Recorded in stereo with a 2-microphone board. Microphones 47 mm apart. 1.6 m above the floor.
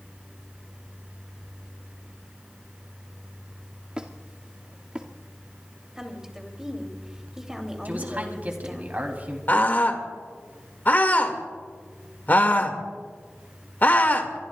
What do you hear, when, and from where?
4.0 s a squeak: 20° right (ahead or behind), 1.6 m
6.0 s a woman speaking: 10° right (ahead or behind), 2.5 m
7.8 s a man speaking: 35° right (ahead or behind), 3 m
9.5 s a scream: 40° left (ahead or behind), 1.9 m